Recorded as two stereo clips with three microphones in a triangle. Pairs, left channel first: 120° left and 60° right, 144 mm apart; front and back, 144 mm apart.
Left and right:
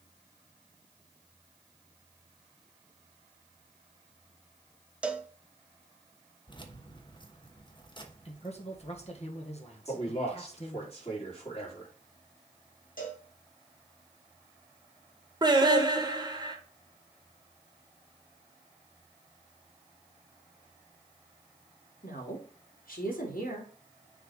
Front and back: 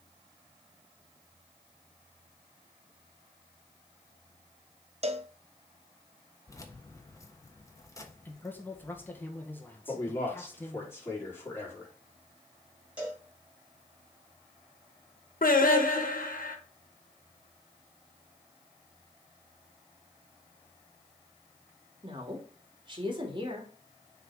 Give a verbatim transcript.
And Percival thrust at him with his lance. But we lost Fort Slater forever. No, she isn't here.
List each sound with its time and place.
5.0 s a cowbell: 140° right, 0.6 m
6.5 s keys jangling: 65° left, 1.1 m
8.2 s a man speaking: 75° left, 1.6 m
9.9 s a man speaking: 75° left, 4 m
13.0 s a cowbell: 100° left, 2.5 m
15.4 s singing: straight ahead, 1.3 m
22.0 s a woman speaking: 125° left, 2.5 m